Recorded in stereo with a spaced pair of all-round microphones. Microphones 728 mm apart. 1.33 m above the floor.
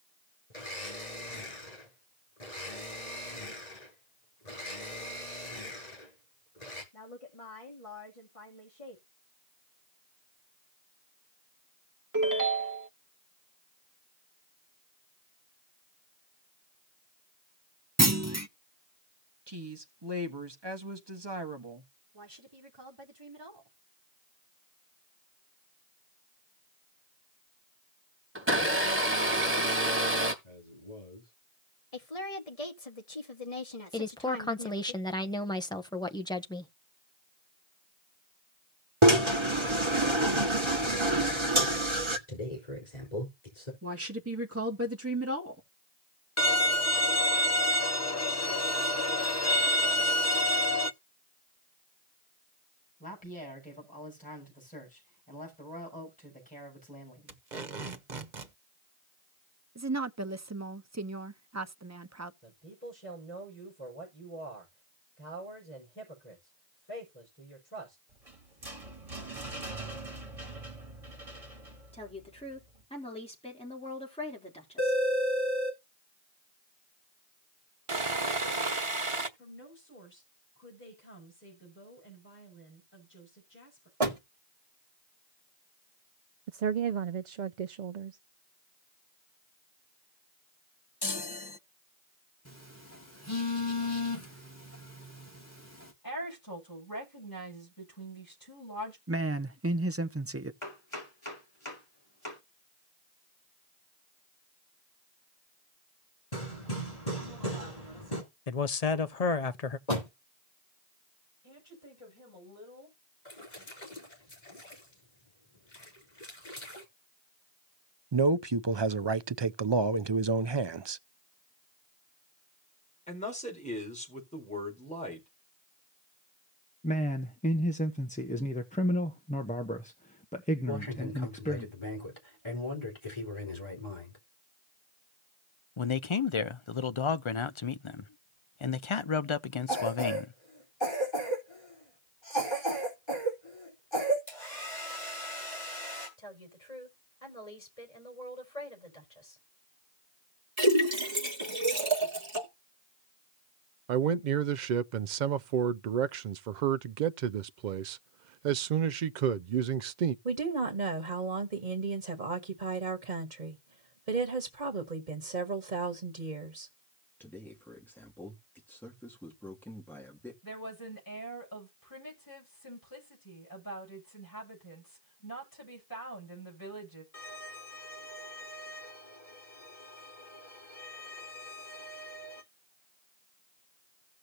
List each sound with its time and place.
0.5 s a blender: 60° left (ahead or behind), 8.5 m
6.9 s a woman speaking: 45° left (ahead or behind), 2.5 m
12.1 s a ringtone: 25° right (ahead or behind), 0.8 m
18.0 s a clunk: 25° right (ahead or behind), 0.6 m
19.5 s a woman speaking: 35° right (ahead or behind), 1.6 m
22.1 s a woman speaking: 35° right (ahead or behind), 4 m
28.4 s a blender: 15° right (ahead or behind), 2.5 m
30.4 s a man speaking: 60° left (ahead or behind), 9.5 m
31.9 s a woman speaking: 50° left (ahead or behind), 1.8 m
33.9 s a woman speaking: 5° left (ahead or behind), 0.9 m
39.0 s a drill: 40° right (ahead or behind), 1.8 m
42.3 s a man speaking: 65° left (ahead or behind), 5 m
43.8 s a woman speaking: 20° right (ahead or behind), 2.5 m
46.4 s a violin: 20° left (ahead or behind), 0.9 m
53.0 s a man speaking: 10° left (ahead or behind), 6.5 m
57.3 s tape being pulled: 85° right, 1.3 m
59.8 s a woman speaking: 25° right (ahead or behind), 0.8 m
62.4 s a man speaking: 15° left (ahead or behind), 6 m
68.1 s a rattle: 55° right (ahead or behind), 2.5 m
71.9 s a woman speaking: 10° left (ahead or behind), 3.5 m
74.8 s a phone ringing: 20° left (ahead or behind), 4.5 m
77.9 s sawing: 45° right (ahead or behind), 1.3 m
79.4 s a woman speaking: 15° left (ahead or behind), 6 m
84.0 s a door slam: 50° right (ahead or behind), 1.9 m
86.5 s a woman speaking: 75° right (ahead or behind), 0.6 m
91.0 s a chime: 35° left (ahead or behind), 1.1 m
92.5 s a phone buzzing: 20° left (ahead or behind), 4 m
96.0 s a woman speaking: 30° left (ahead or behind), 8.5 m
99.1 s a man speaking: 20° right (ahead or behind), 0.8 m
100.6 s chopping: 40° left (ahead or behind), 5.5 m
106.3 s hammering: 55° left (ahead or behind), 9.5 m
108.5 s a man speaking: 60° left (ahead or behind), 0.9 m
109.9 s a door slam: 60° left (ahead or behind), 9 m
111.4 s a woman speaking: 45° left (ahead or behind), 8 m
113.2 s a splash: 70° left (ahead or behind), 4 m
118.1 s a man speaking: 40° right (ahead or behind), 0.5 m
123.1 s a man speaking: 10° left (ahead or behind), 4 m
126.8 s a man speaking: 10° left (ahead or behind), 1.1 m
130.7 s a man speaking: 40° left (ahead or behind), 5 m
135.8 s a man speaking: 45° left (ahead or behind), 0.6 m
139.7 s a cough: 35° left (ahead or behind), 4.5 m
144.3 s a hair dryer: 50° left (ahead or behind), 9.5 m
146.2 s a woman speaking: 55° left (ahead or behind), 4.5 m
150.6 s a splash: 55° right (ahead or behind), 3 m
153.9 s a man speaking: 80° right, 0.6 m
160.2 s a woman speaking: 80° right, 1.5 m
167.2 s a man speaking: 5° left (ahead or behind), 2.5 m
170.4 s a woman speaking: 30° left (ahead or behind), 8 m
177.1 s a violin: 55° left (ahead or behind), 2.5 m